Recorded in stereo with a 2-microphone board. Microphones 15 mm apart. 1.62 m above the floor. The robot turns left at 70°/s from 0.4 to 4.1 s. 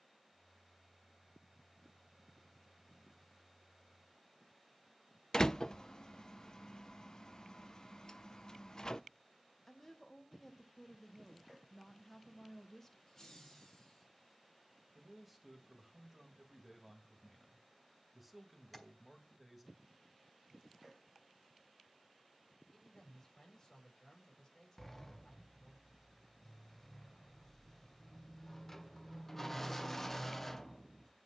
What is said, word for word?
I live only at the foot of the hill, not half a mile distant. The wall stood for the humdrum everyday life of man. The silken gold marked the days of... Even his friends saw the germs of mistakes in him and laughed at him.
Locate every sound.
5.3 s a door slam: 40° left (ahead or behind), 0.7 m
9.7 s a woman speaking: 20° left (ahead or behind), 2 m
13.1 s laughter: 20° left (ahead or behind), 6 m
14.9 s a man speaking: 5° right (ahead or behind), 2.5 m
18.7 s tapping: centre (ahead or behind), 3 m
22.7 s a man speaking: 35° left (ahead or behind), 6.5 m
24.8 s a sliding door: 20° left (ahead or behind), 1.2 m